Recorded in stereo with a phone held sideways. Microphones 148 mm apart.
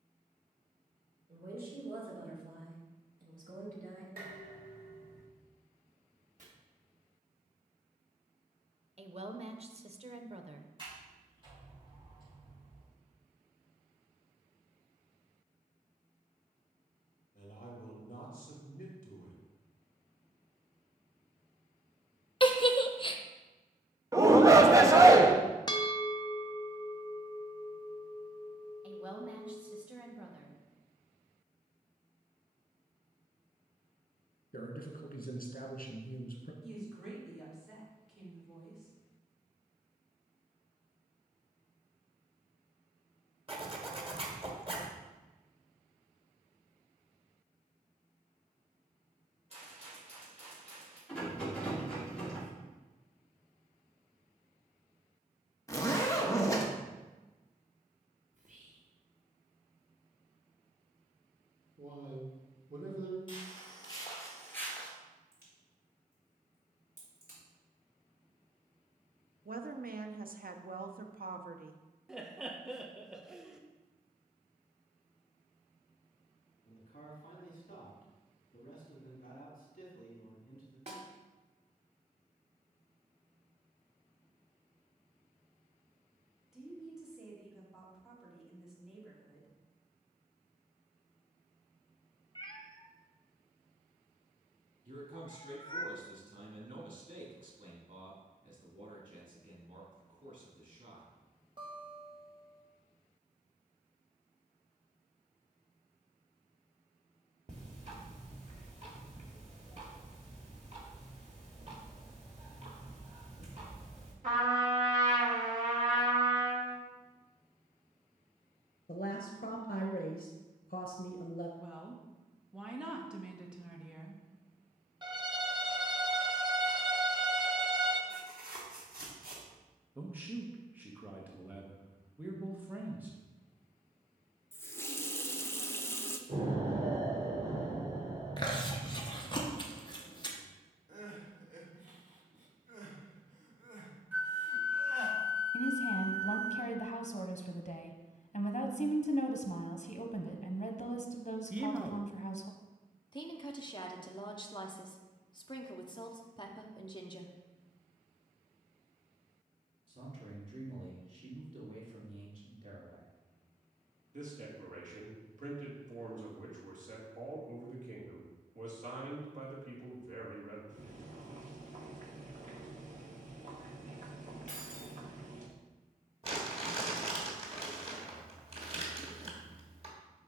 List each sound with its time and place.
1.3 s a woman speaking: 75° right (ahead or behind), 2 m; by 4.1 s 55° right (ahead or behind), 2 m
4.2 s dishes clattering: 80° right, 3 m
6.4 s chopping: 60° right (ahead or behind), 1.5 m
9.0 s a woman speaking: 45° right (ahead or behind), 0.7 m
10.8 s a sliding door: 35° right (ahead or behind), 3.5 m
17.4 s a man speaking: 55° left (ahead or behind), 2 m
22.4 s a giggle: 35° left (ahead or behind), 0.5 m
24.1 s a shout: 20° right (ahead or behind), 0.8 m
25.7 s a bell: 30° left (ahead or behind), 0.6 m
28.8 s a woman speaking: 10° right (ahead or behind), 1.4 m
34.5 s a man speaking: 75° left (ahead or behind), 1.1 m
36.6 s a woman speaking: centre (ahead or behind), 3.5 m
43.5 s a zipper: 40° right (ahead or behind), 1.2 m
49.5 s a rattle: 50° right (ahead or behind), 4 m
51.1 s a rattle: 10° left (ahead or behind), 3 m
55.7 s a zipper: 20° left (ahead or behind), 0.9 m
58.3 s whispering: 60° right (ahead or behind), 0.9 m
61.8 s a man speaking: 75° right (ahead or behind), 1.4 m
63.3 s footsteps: 35° left (ahead or behind), 2.0 m; by 64.9 s 5° left (ahead or behind), 1.4 m
65.3 s a crack: 85° right, 3.5 m
69.5 s a woman speaking: 75° right (ahead or behind), 0.6 m
72.1 s laughter: 5° right (ahead or behind), 0.6 m
76.7 s a man speaking: 65° left (ahead or behind), 3 m
80.9 s a snare drum: 45° right (ahead or behind), 1.5 m
86.5 s a woman speaking: 5° right (ahead or behind), 2.5 m
92.3 s a cat meowing: 35° left (ahead or behind), 0.6 m
94.8 s a man speaking: 60° right (ahead or behind), 2.5 m
101.6 s a guitar: 35° right (ahead or behind), 1.3 m
107.5 s ticking: 50° right (ahead or behind), 1.4 m
114.2 s a trumpet: 60° right (ahead or behind), 3 m
118.9 s a woman speaking: 75° left (ahead or behind), 0.7 m
121.6 s a woman speaking: 5° right (ahead or behind), 1.2 m
125.0 s a violin: 30° right (ahead or behind), 0.9 m
128.1 s tearing paper: 80° right, 1.5 m
129.9 s a man speaking: 10° right (ahead or behind), 1.0 m
134.5 s a running tap: 15° left (ahead or behind), 0.5 m
136.3 s an explosion: 85° right, 3 m
138.4 s chewing: 30° left (ahead or behind), 0.8 m
140.9 s crying: 60° right (ahead or behind), 1.5 m
144.1 s a flute: 10° right (ahead or behind), 0.8 m
145.5 s a woman speaking: 55° left (ahead or behind), 0.8 m
151.5 s a man speaking: 10° right (ahead or behind), 0.7 m
153.1 s a woman speaking: 30° left (ahead or behind), 0.8 m
159.9 s a man speaking: 60° right (ahead or behind), 3 m
164.1 s a man speaking: 60° right (ahead or behind), 2 m
170.7 s boiling: 60° right (ahead or behind), 1.3 m
174.5 s keys jangling: 55° left (ahead or behind), 2 m
176.2 s crumpling: 45° right (ahead or behind), 1.3 m